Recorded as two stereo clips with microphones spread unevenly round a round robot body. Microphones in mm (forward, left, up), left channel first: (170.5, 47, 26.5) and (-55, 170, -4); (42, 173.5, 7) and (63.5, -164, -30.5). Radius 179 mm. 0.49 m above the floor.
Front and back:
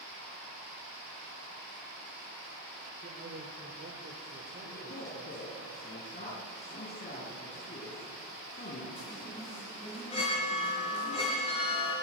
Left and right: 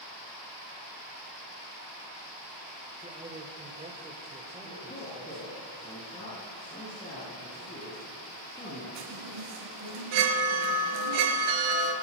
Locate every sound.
3.0 s a man speaking: 160° right, 2.0 m
4.6 s a man speaking: 25° left, 6.5 m
9.0 s a chime: 105° right, 4.5 m